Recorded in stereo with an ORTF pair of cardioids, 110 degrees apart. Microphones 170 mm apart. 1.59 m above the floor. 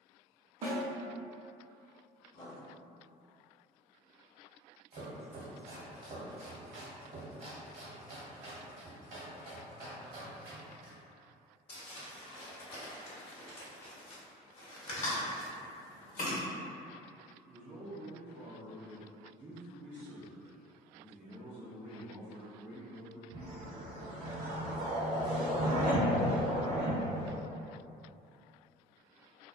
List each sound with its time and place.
0.6 s a snare drum: 40° right, 0.8 m
2.3 s writing: 30° left, 0.9 m
4.9 s chopping: 45° right, 1.1 m
11.7 s crumpling: 35° left, 0.9 m
15.0 s chewing: 45° left, 0.9 m
17.5 s a man speaking: 30° right, 0.5 m
23.3 s a whoosh: 50° right, 1.2 m